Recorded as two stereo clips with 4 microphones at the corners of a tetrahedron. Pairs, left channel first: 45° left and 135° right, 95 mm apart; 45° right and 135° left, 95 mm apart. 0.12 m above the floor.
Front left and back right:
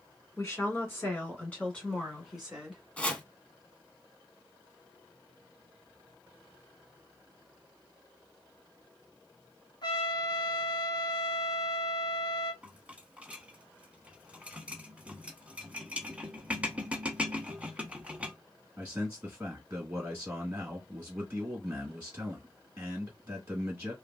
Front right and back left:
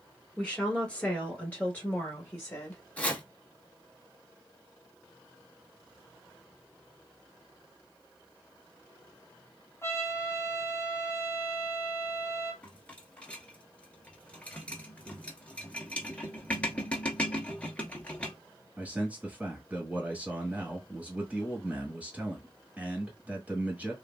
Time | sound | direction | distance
0.4 | a woman speaking | 25° left | 1.8 m
3.0 | chopping | 5° right | 0.8 m
9.8 | a trumpet | 15° left | 0.7 m
12.6 | a rattle | 90° right | 0.8 m
18.8 | a man speaking | 170° right | 1.4 m